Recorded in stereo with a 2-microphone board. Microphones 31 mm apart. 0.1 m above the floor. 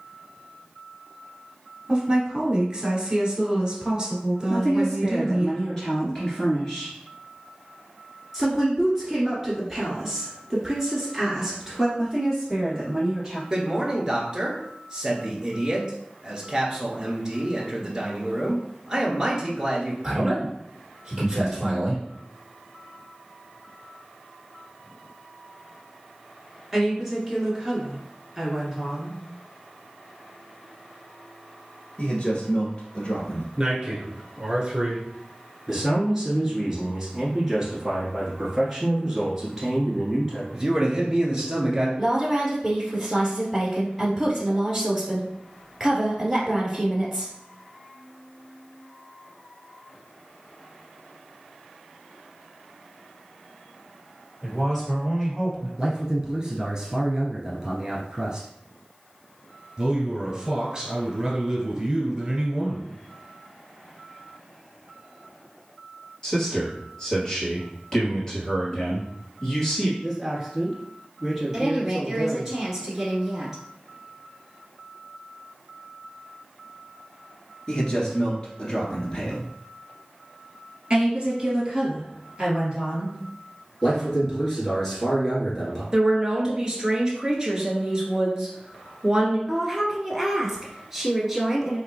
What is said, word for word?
Of my colleagues, I see as little as possible, though nothing is spared that money or talent can furnish. So when Boots came up to the palace, the princess asked what... Nothing is spared that money or talent... Good morning, Doctor, said the idiot, as Capsule M D entered the dining room. I am mighty glad you... I don't know, he confessed finally. Any particular color? I went on. He had just milked the drop-in. Night King, R three. The soundness of his reasoning is amply justified by the perfection of results obtained in the new type. If you were to hit me in the stomach, I'd... Lard a round of beef with slices of bacon and put it in a large saucepan. Cover and let brown a few minutes. It was her only hope. Life within Pellucidar is far younger than upon the outer crust. Though you are a fox, I would rather live with you than any woman. Sister, said she, giving it to her again, you see this accident, which at any rate there is a chance to get him yet. He had just milked the drop in the pail. Any particular color? I went on. Life within Pellucidar is far younger than upon... There were known to be strange creatures in these woods. One... Oh, how can you ask? She rejoined in a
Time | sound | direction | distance
1.9 | a woman speaking | 30° right (ahead or behind) | 1.4 m
4.5 | a woman speaking | 15° left (ahead or behind) | 1.4 m
8.3 | a woman speaking | 15° right (ahead or behind) | 1.4 m
12.0 | a woman speaking | 10° right (ahead or behind) | 1.7 m
13.5 | a man speaking | 25° right (ahead or behind) | 1.3 m
20.0 | a man speaking | 10° right (ahead or behind) | 2 m
26.7 | a woman speaking | 5° right (ahead or behind) | 1.7 m
32.0 | a man speaking | 30° left (ahead or behind) | 1.2 m
33.6 | a man speaking | 25° right (ahead or behind) | 1.3 m
35.7 | a man speaking | 10° right (ahead or behind) | 1.1 m
40.5 | a man speaking | 30° right (ahead or behind) | 1.5 m
42.0 | a woman speaking | 5° right (ahead or behind) | 1.2 m
54.4 | a man speaking | 5° right (ahead or behind) | 2 m
55.8 | a man speaking | 20° right (ahead or behind) | 1.7 m
59.8 | a man speaking | 25° right (ahead or behind) | 1.6 m
66.2 | a man speaking | 20° left (ahead or behind) | 2 m
70.0 | a man speaking | centre (ahead or behind) | 1.2 m
71.5 | a woman speaking | 15° right (ahead or behind) | 1.7 m
77.7 | a man speaking | 20° left (ahead or behind) | 1.7 m
80.9 | a woman speaking | 30° right (ahead or behind) | 2 m
83.8 | a man speaking | 15° left (ahead or behind) | 1.7 m
85.9 | a woman speaking | 25° right (ahead or behind) | 1.2 m
89.5 | a woman speaking | 5° right (ahead or behind) | 1.3 m